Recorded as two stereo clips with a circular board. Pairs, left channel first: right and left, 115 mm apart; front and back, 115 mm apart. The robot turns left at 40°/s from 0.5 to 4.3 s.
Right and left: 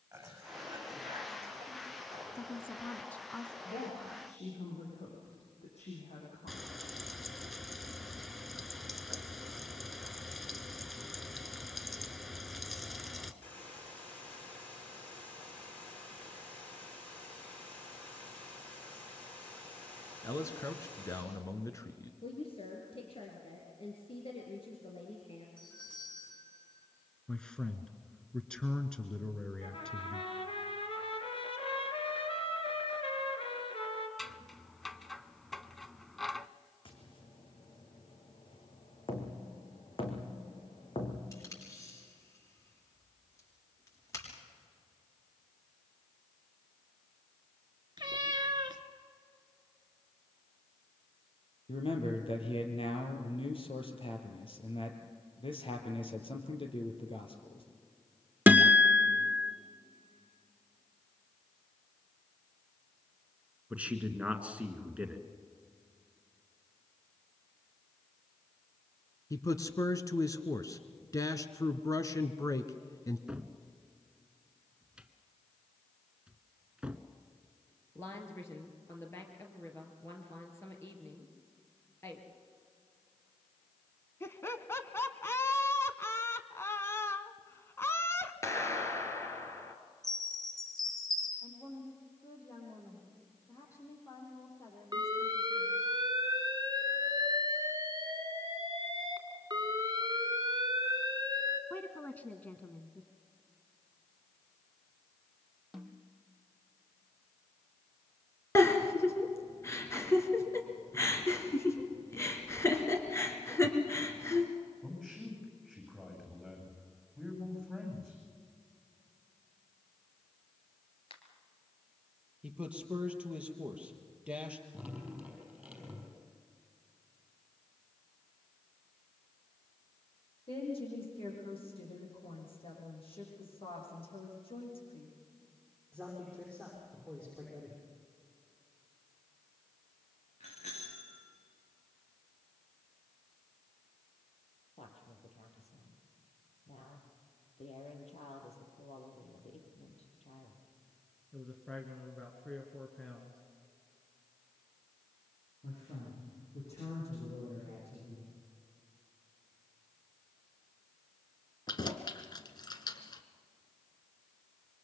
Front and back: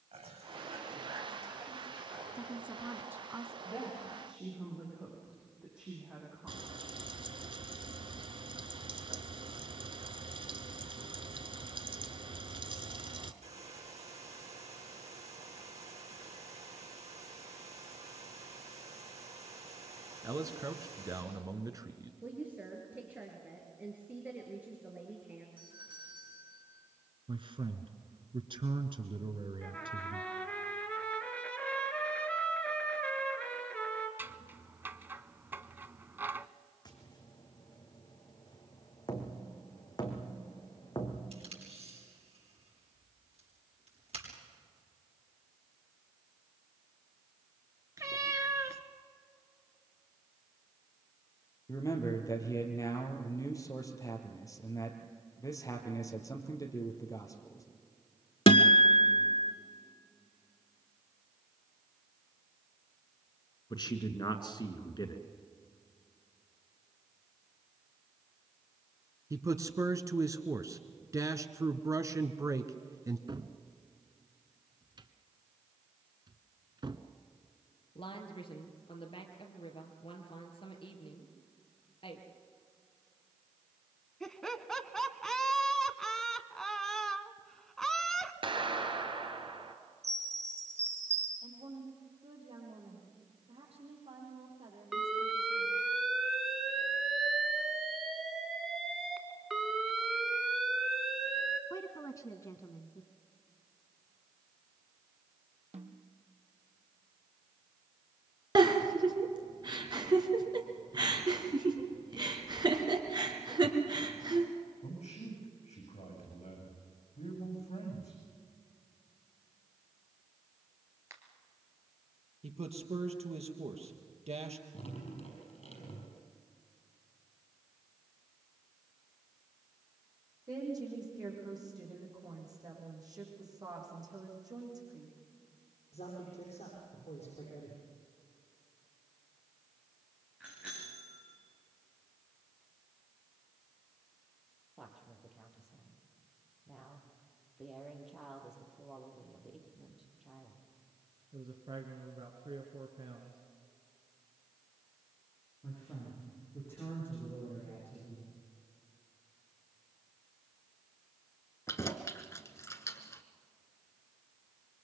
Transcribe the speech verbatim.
That is a bunch. Awesome. Alice crouched down among the trees. Will you, sir, take charge of it and see that it reaches the lady's hands? My friend, return to literary activity. He remembered that he had now a new source of happiness, and that this happiness had something to do with the Gospels. But she did not see who did it. He put spurs to his horse, dashed through brush and brake, and... Lines written on the bank of a river one fine summer evening. Eight. And woman, good young woman, perhaps you may find a little feather in this Quite a collection of gentlemen. Oh, sheep, she cried to the lad. We are both friends. He put spurs to his horse, dashed... Then Jimmy Scarecrow stood in the corn stubble and shook the sobs until his joints creaked. Zombie jerks up. The boy is quite ready. Fuck with the Pakistan. Now, the erring child is the quality of the ignorant child. It was a fragment of about three or four pounds. My friend, return to literary activity.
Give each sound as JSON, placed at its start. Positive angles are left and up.
{"t": 0.1, "sound": "a cough", "azimuth_deg": 150, "distance_m": 7.5}
{"t": 2.3, "sound": "a woman speaking", "azimuth_deg": -110, "distance_m": 1.2}
{"t": 3.6, "sound": "a woman speaking", "azimuth_deg": -70, "distance_m": 6.0}
{"t": 6.5, "sound": "frying", "azimuth_deg": 180, "distance_m": 1.3}
{"t": 13.4, "sound": "a hiss", "azimuth_deg": -165, "distance_m": 7.0}
{"t": 20.2, "sound": "a man speaking", "azimuth_deg": -140, "distance_m": 1.6}
{"t": 22.2, "sound": "a woman speaking", "azimuth_deg": -105, "distance_m": 3.0}
{"t": 25.6, "sound": "a doorbell", "azimuth_deg": -135, "distance_m": 9.0}
{"t": 27.3, "sound": "a man speaking", "azimuth_deg": -170, "distance_m": 1.5}
{"t": 29.6, "sound": "a trumpet", "azimuth_deg": -80, "distance_m": 2.0}
{"t": 34.2, "sound": "scissors", "azimuth_deg": -175, "distance_m": 0.6}
{"t": 36.9, "sound": "tapping", "azimuth_deg": -50, "distance_m": 3.5}
{"t": 41.3, "sound": "tape being pulled", "azimuth_deg": -150, "distance_m": 7.5}
{"t": 48.0, "sound": "a cat meowing", "azimuth_deg": 125, "distance_m": 1.1}
{"t": 51.7, "sound": "a man speaking", "azimuth_deg": -60, "distance_m": 3.0}
{"t": 58.5, "sound": "a guitar", "azimuth_deg": 20, "distance_m": 1.2}
{"t": 63.7, "sound": "a man speaking", "azimuth_deg": 15, "distance_m": 1.9}
{"t": 69.3, "sound": "a man speaking", "azimuth_deg": -135, "distance_m": 1.4}
{"t": 73.3, "sound": "a cupboard door", "azimuth_deg": 165, "distance_m": 1.1}
{"t": 78.0, "sound": "a woman speaking", "azimuth_deg": -25, "distance_m": 3.5}
{"t": 84.2, "sound": "laughter", "azimuth_deg": -80, "distance_m": 1.1}
{"t": 88.4, "sound": "a clap", "azimuth_deg": -150, "distance_m": 1.9}
{"t": 90.0, "sound": "a chime", "azimuth_deg": 180, "distance_m": 4.5}
{"t": 91.4, "sound": "a woman speaking", "azimuth_deg": -155, "distance_m": 6.5}
{"t": 94.9, "sound": "an alarm", "azimuth_deg": 95, "distance_m": 2.0}
{"t": 101.7, "sound": "a woman speaking", "azimuth_deg": -30, "distance_m": 1.1}
{"t": 105.7, "sound": "a snare drum", "azimuth_deg": 175, "distance_m": 2.0}
{"t": 108.5, "sound": "a giggle", "azimuth_deg": -150, "distance_m": 2.5}
{"t": 114.8, "sound": "a man speaking", "azimuth_deg": -5, "distance_m": 8.5}
{"t": 121.1, "sound": "a finger snap", "azimuth_deg": -115, "distance_m": 2.5}
{"t": 122.4, "sound": "a man speaking", "azimuth_deg": 170, "distance_m": 3.0}
{"t": 124.7, "sound": "dripping", "azimuth_deg": 5, "distance_m": 4.5}
{"t": 130.5, "sound": "a woman speaking", "azimuth_deg": -125, "distance_m": 8.0}
{"t": 135.9, "sound": "a man speaking", "azimuth_deg": -10, "distance_m": 6.0}
{"t": 140.4, "sound": "a bicycle bell", "azimuth_deg": -100, "distance_m": 9.0}
{"t": 144.8, "sound": "a woman speaking", "azimuth_deg": -95, "distance_m": 4.5}
{"t": 151.3, "sound": "a man speaking", "azimuth_deg": -170, "distance_m": 2.0}
{"t": 155.6, "sound": "a man speaking", "azimuth_deg": -70, "distance_m": 8.5}
{"t": 161.7, "sound": "keys jangling", "azimuth_deg": -55, "distance_m": 1.3}